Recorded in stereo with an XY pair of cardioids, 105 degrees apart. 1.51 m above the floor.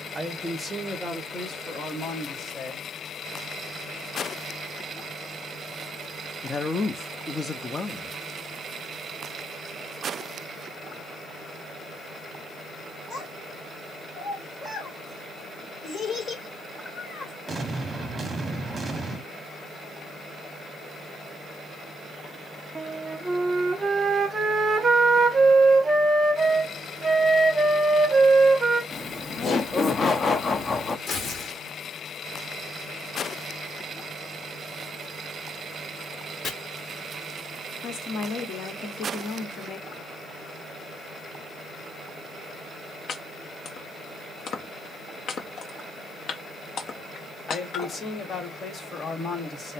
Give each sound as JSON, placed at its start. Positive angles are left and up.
{"t": 0.1, "sound": "a man speaking", "azimuth_deg": -25, "distance_m": 1.0}
{"t": 6.4, "sound": "a man speaking", "azimuth_deg": 30, "distance_m": 0.6}
{"t": 13.1, "sound": "a child speaking", "azimuth_deg": 45, "distance_m": 1.2}
{"t": 17.5, "sound": "an explosion", "azimuth_deg": -35, "distance_m": 0.8}
{"t": 22.8, "sound": "a flute", "azimuth_deg": -30, "distance_m": 0.8}
{"t": 28.9, "sound": "laughter", "azimuth_deg": 40, "distance_m": 0.7}
{"t": 31.1, "sound": "tearing paper", "azimuth_deg": 50, "distance_m": 1.1}
{"t": 36.4, "sound": "chopping", "azimuth_deg": 50, "distance_m": 1.1}
{"t": 37.8, "sound": "a woman speaking", "azimuth_deg": 60, "distance_m": 1.0}
{"t": 43.1, "sound": "chopping", "azimuth_deg": 55, "distance_m": 0.7}
{"t": 47.5, "sound": "a man speaking", "azimuth_deg": 40, "distance_m": 1.2}